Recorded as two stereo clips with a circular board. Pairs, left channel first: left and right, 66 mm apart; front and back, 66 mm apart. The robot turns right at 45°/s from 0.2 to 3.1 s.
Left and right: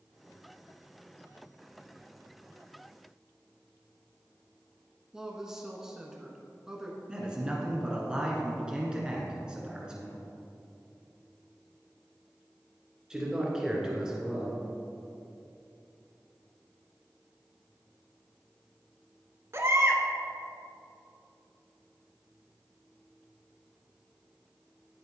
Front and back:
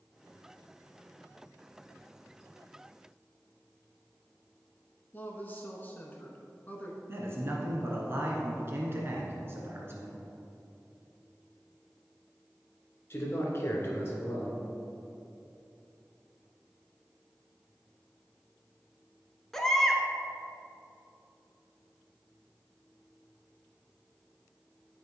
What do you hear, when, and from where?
5.1 s a woman speaking: 20° right, 1.2 m
7.1 s a man speaking: 160° right, 1.6 m
13.1 s a man speaking: 15° right, 1.7 m
19.5 s a baby crying: 80° right, 0.8 m